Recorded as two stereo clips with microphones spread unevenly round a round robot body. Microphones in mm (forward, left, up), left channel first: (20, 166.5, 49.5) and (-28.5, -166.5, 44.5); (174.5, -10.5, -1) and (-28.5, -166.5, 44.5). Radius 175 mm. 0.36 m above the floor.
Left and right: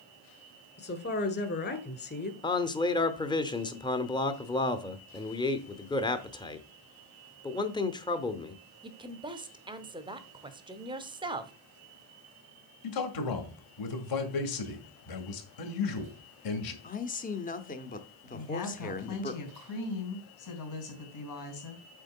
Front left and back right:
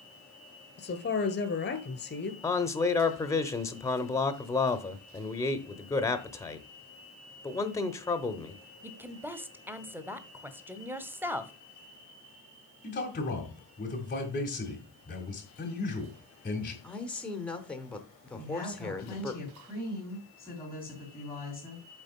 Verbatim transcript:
So far as ever I can see. Hans laid our provisions upon a block of lava, and we ate with a good appetite. But one thing troubled me. You can best answer that question yourself. He talked around with a vivacity that was unusual. And I see nothing but the horsehair and the bird. Plenty of cream, said Elizabeth Eliza.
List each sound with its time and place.
0.8 s a woman speaking: 30° left, 1.7 m
2.4 s a man speaking: 20° left, 0.8 m
8.8 s a woman speaking: 45° right, 0.8 m
12.8 s a man speaking: 95° left, 1.9 m
16.8 s a man speaking: 85° left, 0.9 m
18.3 s a woman speaking: 115° left, 3 m